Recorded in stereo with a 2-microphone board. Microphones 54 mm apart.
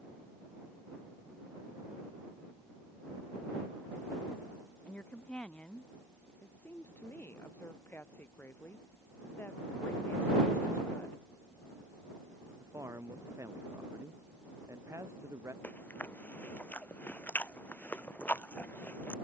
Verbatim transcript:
And your companion, it seems to me, observed Patsy gravely, that greatly understood. The farm was family property, and passed to the rest.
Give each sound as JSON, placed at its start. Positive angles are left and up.
{"t": 4.8, "sound": "a woman speaking", "side_deg": 25}
{"t": 6.4, "sound": "a woman speaking", "side_deg": 40}
{"t": 12.6, "sound": "a man speaking", "side_deg": -65}
{"t": 15.6, "sound": "chewing", "side_deg": 35}